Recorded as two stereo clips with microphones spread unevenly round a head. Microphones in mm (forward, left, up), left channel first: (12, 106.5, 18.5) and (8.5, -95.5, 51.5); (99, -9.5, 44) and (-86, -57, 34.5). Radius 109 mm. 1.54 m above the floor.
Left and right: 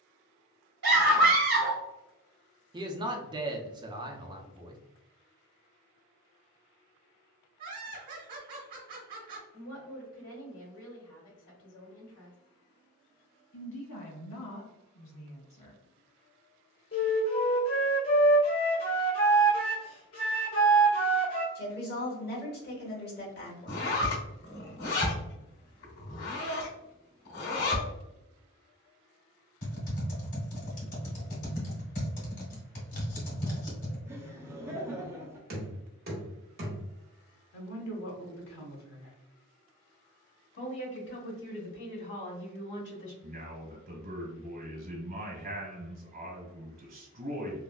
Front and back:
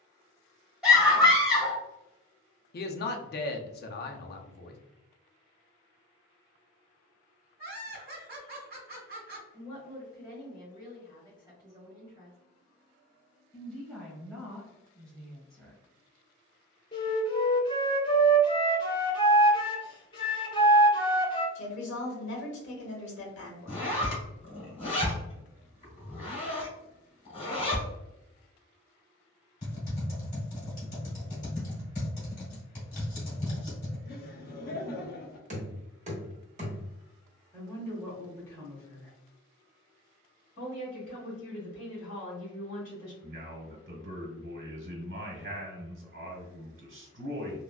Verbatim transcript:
"He is not dead," said I, in a loud voice. "And what motive could any man really have except his own interest?" "Indeed I am not," was the answer. She had resolved never to take another step backward. I wonder what will become of her. If only I could come with you to the Painted Hall and give you lunch at the... Now that the bird boy is in my hands, I will destroy him.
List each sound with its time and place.
0.8 s a scream: 75° right, 1.2 m
2.7 s a man speaking: 25° right, 0.5 m
7.6 s laughter: 135° right, 1.2 m
9.5 s a woman speaking: 85° left, 1.8 m
13.5 s a woman speaking: 100° left, 1.5 m
16.9 s a flute: 65° left, 1.8 m
21.6 s a woman speaking: 50° left, 1.5 m
23.7 s a zipper: 75° left, 1.9 m
29.6 s typing on a keyboard: 70° left, 1.8 m
34.0 s laughter: 20° right, 0.8 m
35.5 s knocking: 120° right, 1.2 m
37.5 s a woman speaking: 90° left, 1.1 m
40.6 s a woman speaking: 60° left, 1.7 m
43.2 s a man speaking: 140° right, 1.3 m